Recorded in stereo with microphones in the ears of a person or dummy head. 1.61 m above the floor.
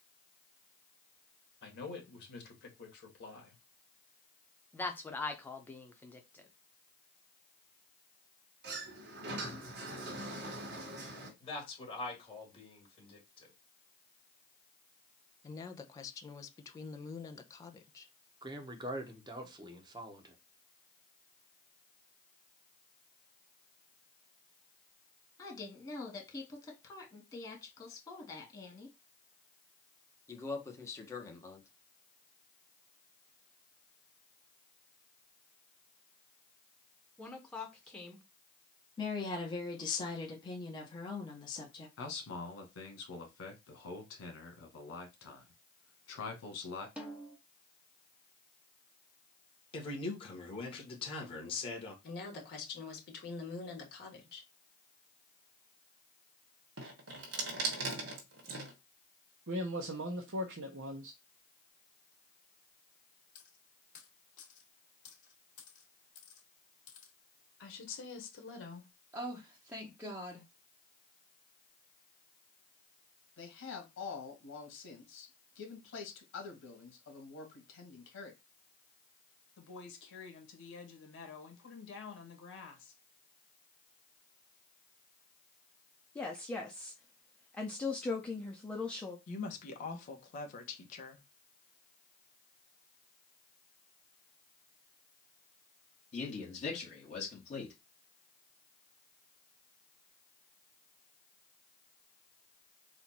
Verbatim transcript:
I know it was Mister Pickwick's reply. That's what I call being vindictive. That's what I call being vindictive. And now the question was between the moon and the cottage. Graham regarded him doubtfully and followed him. I didn't know that people took part in theatricals for that, Annie. You go up with Mister Durham, Aunt. One o'clock came. Mary had a very decided opinion of her own on the subject. How small a things will affect the whole tenor of a lifetime. Trifles like... Every newcomer who entered the tavern said... Uh, and now the question was between the moon and the cottage. Graham was among the fortunate ones. I should say a stiletto. Oh, thank God. They have all, long since, given place to other buildings of a more pretending character. The boys carried him to the edge of the meadow and put him down on the grass. Yes, yes. And still stroking her little shoulder. You must be awful clever, teacher. The Indians' victory was complete.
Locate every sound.
1.6 s a man speaking: 65° left (ahead or behind), 2 m
4.7 s a man speaking: 10° left (ahead or behind), 0.7 m
8.6 s a sliding door: 60° right (ahead or behind), 1.7 m
11.4 s a man speaking: 35° left (ahead or behind), 2.5 m
15.4 s a woman speaking: 20° left (ahead or behind), 0.9 m
18.4 s a man speaking: 25° right (ahead or behind), 1.1 m
25.4 s a woman speaking: 25° left (ahead or behind), 2.5 m
30.3 s a man speaking: 20° left (ahead or behind), 1.3 m
37.2 s a woman speaking: 5° left (ahead or behind), 0.9 m
39.0 s a woman speaking: 25° left (ahead or behind), 1.4 m
42.0 s a man speaking: 85° left, 1.6 m
47.0 s a snare drum: 10° right (ahead or behind), 1.0 m
49.7 s a man speaking: 30° left (ahead or behind), 2 m
52.0 s a woman speaking: 65° left (ahead or behind), 2 m
56.8 s dripping: 85° right, 1.3 m
59.5 s a man speaking: 75° right (ahead or behind), 0.9 m
63.4 s a dropped coin: 45° left (ahead or behind), 2.5 m
67.6 s a woman speaking: 80° left, 1.6 m
69.1 s a woman speaking: 10° right (ahead or behind), 1.1 m
73.4 s a man speaking: 75° left (ahead or behind), 2 m
79.6 s a woman speaking: 75° left (ahead or behind), 1.9 m
86.2 s a woman speaking: 10° left (ahead or behind), 0.6 m
89.3 s a woman speaking: 50° left (ahead or behind), 1.4 m
96.1 s a man speaking: 40° left (ahead or behind), 2 m